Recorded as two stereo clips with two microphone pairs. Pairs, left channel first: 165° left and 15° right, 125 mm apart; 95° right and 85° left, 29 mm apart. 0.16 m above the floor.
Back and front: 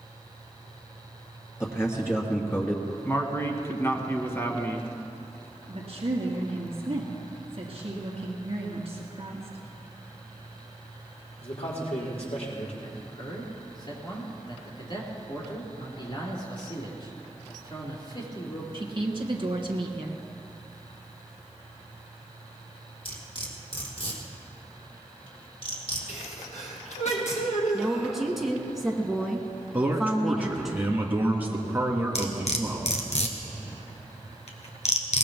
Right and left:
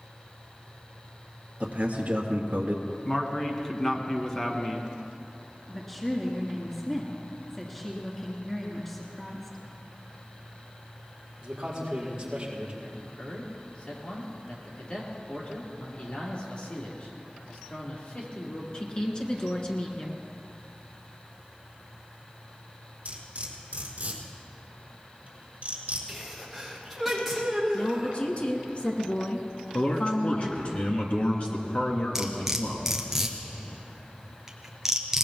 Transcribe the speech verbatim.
A passage often quoted, "Marguerite could not be without me." "But surely your name is Smith," said she, looking very much surprised. Is the concentrated expression that you heard said one that the cadet porter on Elias Vasilyevich has thrown a fifty ruble. She came to the door to meet him. "No, what you do," said the boy. A large portrait of him adorns the parlor of the club.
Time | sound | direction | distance
1.6 | a man speaking | 100° left | 1.9 m
3.0 | a man speaking | 150° right | 1.7 m
5.7 | a woman speaking | 15° right | 1.8 m
11.4 | a man speaking | 140° left | 5 m
12.8 | a man speaking | 150° right | 4 m
18.7 | a woman speaking | 50° right | 2 m
23.1 | cutlery clinking | 120° left | 4 m
26.1 | a sneeze | 165° left | 6 m
27.7 | a woman speaking | 105° right | 2 m
29.7 | a man speaking | 85° right | 2.5 m
32.1 | cutlery clinking | 155° left | 1.8 m